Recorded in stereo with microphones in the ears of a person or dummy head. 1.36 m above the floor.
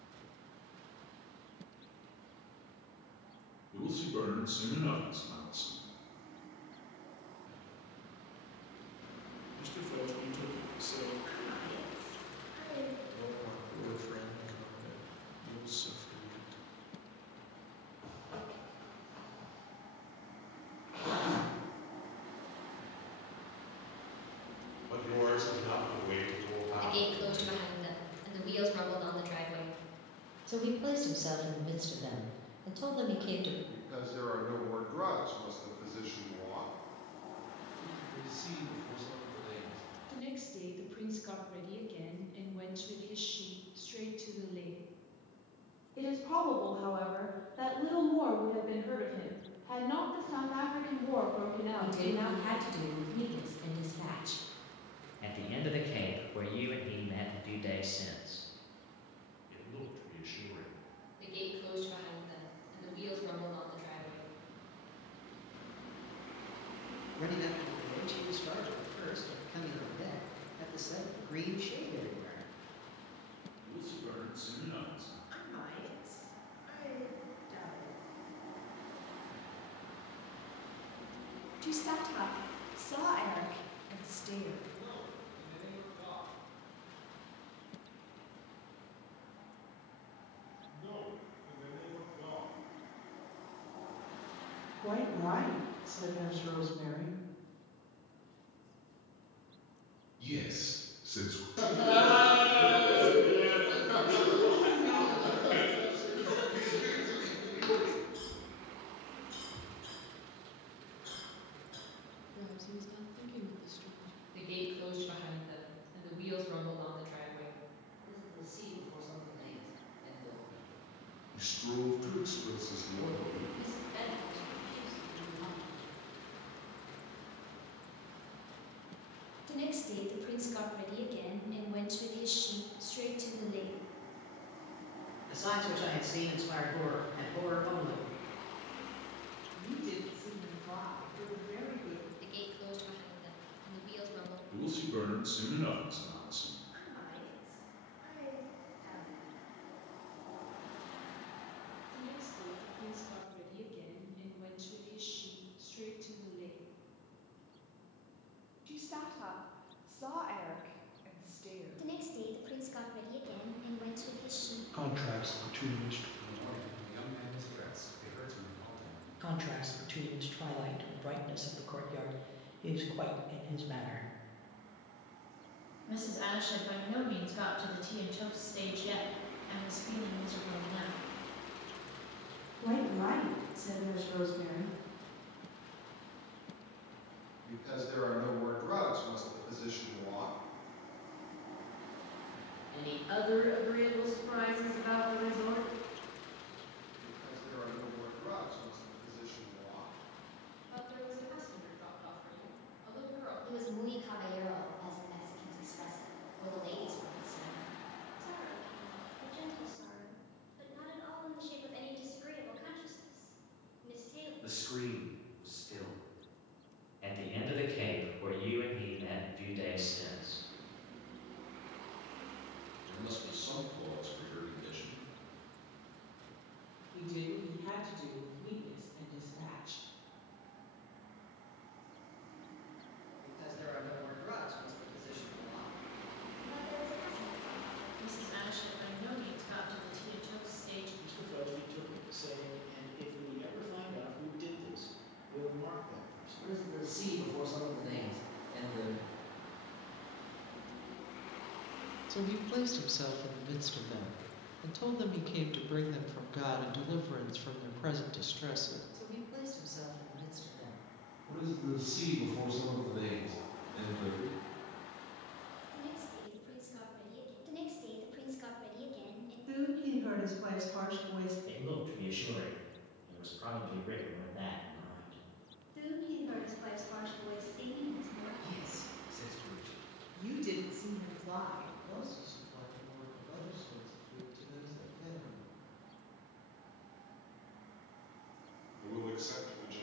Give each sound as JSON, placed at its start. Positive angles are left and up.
{"t": 3.7, "sound": "a man speaking", "side_deg": 15, "distance_m": 1.5}
{"t": 9.6, "sound": "a man speaking", "side_deg": 85, "distance_m": 0.8}
{"t": 11.2, "sound": "a woman speaking", "side_deg": -55, "distance_m": 1.1}
{"t": 13.1, "sound": "a man speaking", "side_deg": 55, "distance_m": 0.6}
{"t": 18.0, "sound": "a zipper", "side_deg": 5, "distance_m": 0.8}
{"t": 24.9, "sound": "a man speaking", "side_deg": 70, "distance_m": 1.3}
{"t": 26.8, "sound": "a woman speaking", "side_deg": 45, "distance_m": 1.1}
{"t": 30.5, "sound": "a woman speaking", "side_deg": -30, "distance_m": 0.7}
{"t": 33.7, "sound": "a man speaking", "side_deg": -10, "distance_m": 0.5}
{"t": 37.8, "sound": "a man speaking", "side_deg": 25, "distance_m": 1.6}
{"t": 40.1, "sound": "a woman speaking", "side_deg": 5, "distance_m": 0.8}
{"t": 46.0, "sound": "a woman speaking", "side_deg": 20, "distance_m": 0.8}
{"t": 51.8, "sound": "a woman speaking", "side_deg": 55, "distance_m": 0.8}
{"t": 55.2, "sound": "a man speaking", "side_deg": 50, "distance_m": 0.5}
{"t": 59.5, "sound": "a man speaking", "side_deg": 70, "distance_m": 1.2}
{"t": 61.2, "sound": "a woman speaking", "side_deg": 25, "distance_m": 1.7}
{"t": 67.2, "sound": "a man speaking", "side_deg": 40, "distance_m": 0.8}
{"t": 73.6, "sound": "a man speaking", "side_deg": -50, "distance_m": 0.8}
{"t": 75.3, "sound": "a woman speaking", "side_deg": 55, "distance_m": 0.9}
{"t": 81.6, "sound": "a woman speaking", "side_deg": 50, "distance_m": 0.6}
{"t": 84.7, "sound": "a man speaking", "side_deg": -25, "distance_m": 1.4}
{"t": 90.7, "sound": "a man speaking", "side_deg": -30, "distance_m": 1.3}
{"t": 94.8, "sound": "a woman speaking", "side_deg": 20, "distance_m": 1.6}
{"t": 100.2, "sound": "a man speaking", "side_deg": 25, "distance_m": 1.3}
{"t": 101.6, "sound": "laughter", "side_deg": 55, "distance_m": 0.7}
{"t": 108.1, "sound": "a cough", "side_deg": 50, "distance_m": 2.0}
{"t": 112.3, "sound": "a woman speaking", "side_deg": 65, "distance_m": 0.6}
{"t": 114.3, "sound": "a woman speaking", "side_deg": -50, "distance_m": 0.6}
{"t": 118.0, "sound": "a man speaking", "side_deg": -20, "distance_m": 1.9}
{"t": 121.3, "sound": "a man speaking", "side_deg": 70, "distance_m": 1.0}
{"t": 123.5, "sound": "a woman speaking", "side_deg": 40, "distance_m": 1.5}
{"t": 129.5, "sound": "a woman speaking", "side_deg": 55, "distance_m": 0.9}
{"t": 135.3, "sound": "a man speaking", "side_deg": 10, "distance_m": 1.6}
{"t": 139.6, "sound": "a woman speaking", "side_deg": 0, "distance_m": 0.8}
{"t": 142.2, "sound": "a woman speaking", "side_deg": 40, "distance_m": 0.5}
{"t": 144.5, "sound": "a man speaking", "side_deg": -55, "distance_m": 0.7}
{"t": 146.7, "sound": "a woman speaking", "side_deg": -55, "distance_m": 0.8}
{"t": 151.9, "sound": "a woman speaking", "side_deg": 35, "distance_m": 1.3}
{"t": 158.7, "sound": "a woman speaking", "side_deg": -5, "distance_m": 0.5}
{"t": 161.8, "sound": "a woman speaking", "side_deg": 65, "distance_m": 0.7}
{"t": 164.7, "sound": "a man speaking", "side_deg": 0, "distance_m": 0.6}
{"t": 166.2, "sound": "a man speaking", "side_deg": -75, "distance_m": 0.8}
{"t": 169.2, "sound": "a man speaking", "side_deg": -5, "distance_m": 0.8}
{"t": 175.9, "sound": "a woman speaking", "side_deg": 25, "distance_m": 1.0}
{"t": 182.6, "sound": "a woman speaking", "side_deg": 55, "distance_m": 1.9}
{"t": 187.4, "sound": "a man speaking", "side_deg": 25, "distance_m": 1.6}
{"t": 192.7, "sound": "a woman speaking", "side_deg": 60, "distance_m": 0.6}
{"t": 197.0, "sound": "a man speaking", "side_deg": -55, "distance_m": 1.2}
{"t": 200.7, "sound": "a woman speaking", "side_deg": -65, "distance_m": 1.0}
{"t": 203.4, "sound": "a woman speaking", "side_deg": 30, "distance_m": 1.8}
{"t": 208.2, "sound": "a woman speaking", "side_deg": 40, "distance_m": 1.7}
{"t": 214.4, "sound": "a man speaking", "side_deg": 15, "distance_m": 1.9}
{"t": 217.0, "sound": "a man speaking", "side_deg": 35, "distance_m": 1.7}
{"t": 222.9, "sound": "a man speaking", "side_deg": -65, "distance_m": 0.9}
{"t": 226.9, "sound": "a woman speaking", "side_deg": 55, "distance_m": 1.2}
{"t": 233.2, "sound": "a man speaking", "side_deg": 55, "distance_m": 1.6}
{"t": 236.5, "sound": "a woman speaking", "side_deg": 10, "distance_m": 1.3}
{"t": 238.0, "sound": "a woman speaking", "side_deg": -70, "distance_m": 1.0}
{"t": 241.0, "sound": "a man speaking", "side_deg": -50, "distance_m": 1.0}
{"t": 246.4, "sound": "a man speaking", "side_deg": -15, "distance_m": 1.5}
{"t": 252.1, "sound": "a woman speaking", "side_deg": 55, "distance_m": 0.5}
{"t": 258.9, "sound": "a woman speaking", "side_deg": -55, "distance_m": 0.9}
{"t": 261.3, "sound": "a man speaking", "side_deg": -30, "distance_m": 1.0}
{"t": 265.7, "sound": "a woman speaking", "side_deg": 30, "distance_m": 1.6}
{"t": 267.4, "sound": "a woman speaking", "side_deg": -5, "distance_m": 0.8}
{"t": 269.5, "sound": "a woman speaking", "side_deg": -75, "distance_m": 0.8}
{"t": 271.5, "sound": "a man speaking", "side_deg": -20, "distance_m": 0.9}
{"t": 275.8, "sound": "a woman speaking", "side_deg": 70, "distance_m": 1.3}
{"t": 278.4, "sound": "a man speaking", "side_deg": 50, "distance_m": 1.8}
{"t": 280.1, "sound": "a woman speaking", "side_deg": -40, "distance_m": 0.5}
{"t": 281.8, "sound": "a woman speaking", "side_deg": 10, "distance_m": 1.6}
{"t": 288.8, "sound": "a man speaking", "side_deg": -50, "distance_m": 0.9}